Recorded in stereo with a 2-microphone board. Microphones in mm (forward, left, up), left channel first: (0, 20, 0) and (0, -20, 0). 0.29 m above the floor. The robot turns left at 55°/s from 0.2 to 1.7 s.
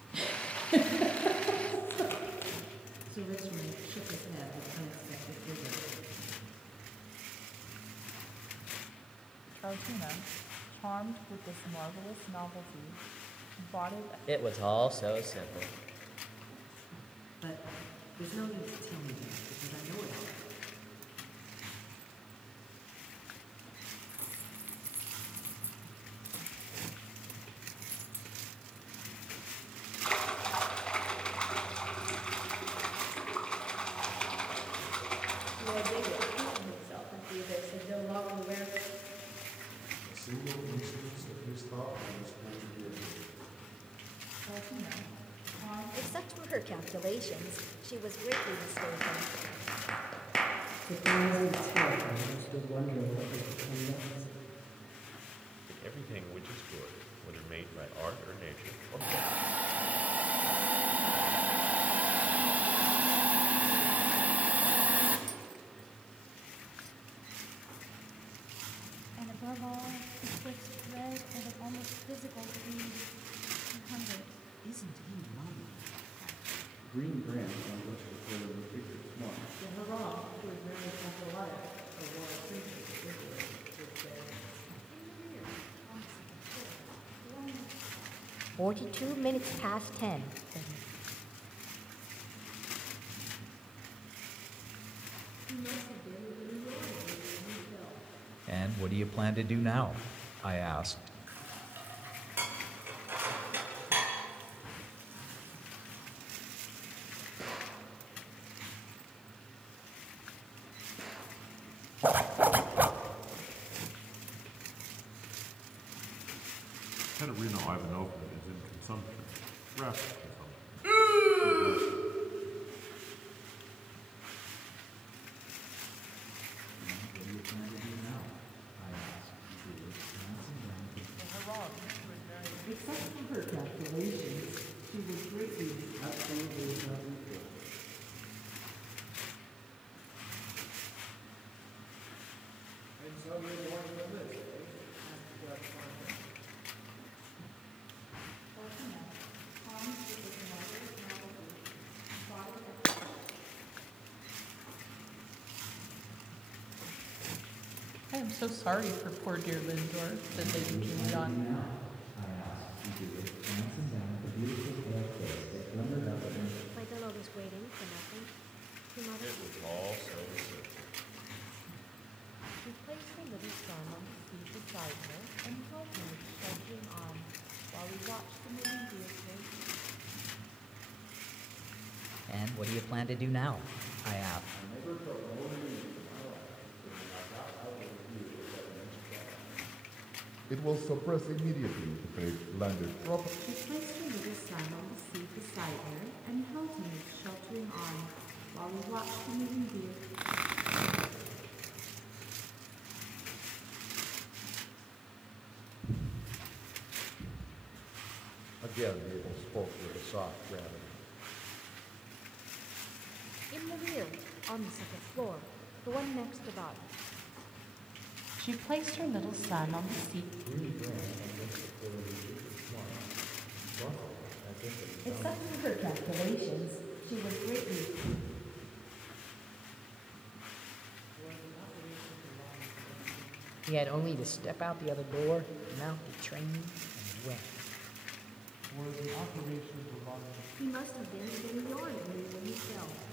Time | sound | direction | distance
0.1 | a giggle | 15° right (ahead or behind) | 4 m
3.1 | a woman speaking | 30° right (ahead or behind) | 4 m
9.6 | a woman speaking | 45° left (ahead or behind) | 1.2 m
14.3 | a man speaking | 20° left (ahead or behind) | 1.1 m
17.4 | a man speaking | 55° left (ahead or behind) | 4 m
24.1 | keys jangling | 60° right (ahead or behind) | 2 m
30.0 | a splash | 20° left (ahead or behind) | 1.5 m
35.6 | a woman speaking | 20° right (ahead or behind) | 6.5 m
38.8 | tapping | 65° right (ahead or behind) | 0.6 m
40.1 | a man speaking | centre (ahead or behind) | 9.5 m
44.4 | a woman speaking | 75° right (ahead or behind) | 6.5 m
46.0 | a woman speaking | 15° left (ahead or behind) | 1.6 m
48.3 | a clap | 15° left (ahead or behind) | 5 m
50.9 | a man speaking | 70° left (ahead or behind) | 8 m
55.7 | a man speaking | 20° right (ahead or behind) | 1.7 m
59.0 | a hiss | 40° right (ahead or behind) | 2.0 m
65.3 | tapping | 10° left (ahead or behind) | 1.5 m
69.2 | a woman speaking | centre (ahead or behind) | 1.8 m
74.6 | a man speaking | 15° left (ahead or behind) | 2.5 m
76.8 | a man speaking | 20° left (ahead or behind) | 6.5 m
79.6 | a woman speaking | 60° left (ahead or behind) | 4.5 m
84.9 | a woman speaking | 5° left (ahead or behind) | 5.5 m
88.6 | a woman speaking | 30° left (ahead or behind) | 1.1 m
95.5 | a woman speaking | 20° left (ahead or behind) | 4.5 m
98.5 | a man speaking | 5° right (ahead or behind) | 1.0 m
101.3 | dishes clattering | 65° right (ahead or behind) | 4.5 m
107.4 | a gunshot | 5° right (ahead or behind) | 2.5 m
112.0 | a zipper | 50° right (ahead or behind) | 1.3 m
117.2 | a man speaking | 60° right (ahead or behind) | 2.5 m
120.8 | a scream | 40° right (ahead or behind) | 2 m
126.8 | a man speaking | 40° left (ahead or behind) | 4 m
131.2 | a woman speaking | 45° left (ahead or behind) | 2 m
132.7 | a woman speaking | 50° right (ahead or behind) | 3 m
136.0 | a man speaking | 50° right (ahead or behind) | 5 m
143.0 | a man speaking | 75° right (ahead or behind) | 7 m
148.5 | a woman speaking | 75° left (ahead or behind) | 8.5 m
152.8 | breaking glass | 25° left (ahead or behind) | 1.8 m
158.1 | a woman speaking | 5° right (ahead or behind) | 1.8 m
160.3 | a man speaking | 80° left | 6.5 m
166.7 | a woman speaking | 15° right (ahead or behind) | 1.0 m
169.2 | a man speaking | 15° left (ahead or behind) | 1.9 m
172.6 | a woman speaking | 30° left (ahead or behind) | 1.2 m
178.6 | a clink | 20° left (ahead or behind) | 0.9 m
182.3 | a man speaking | 5° left (ahead or behind) | 1.2 m
184.5 | a man speaking | 25° left (ahead or behind) | 7.5 m
190.5 | a man speaking | 20° left (ahead or behind) | 1.2 m
193.4 | a woman speaking | 65° right (ahead or behind) | 4 m
200.1 | tearing paper | 30° right (ahead or behind) | 1.0 m
205.8 | breathing | 30° right (ahead or behind) | 3 m
208.6 | a man speaking | 20° left (ahead or behind) | 1.3 m
213.5 | a woman speaking | 15° left (ahead or behind) | 0.9 m
218.4 | a woman speaking | 30° right (ahead or behind) | 1.9 m
220.3 | a man speaking | 75° right (ahead or behind) | 7 m
225.1 | a woman speaking | 45° left (ahead or behind) | 2 m
228.0 | a thud | 75° right (ahead or behind) | 3 m
231.2 | a man speaking | 15° left (ahead or behind) | 5 m
233.7 | a man speaking | 25° left (ahead or behind) | 1.0 m
238.7 | a man speaking | 25° right (ahead or behind) | 2.5 m
240.6 | a woman speaking | 35° left (ahead or behind) | 3 m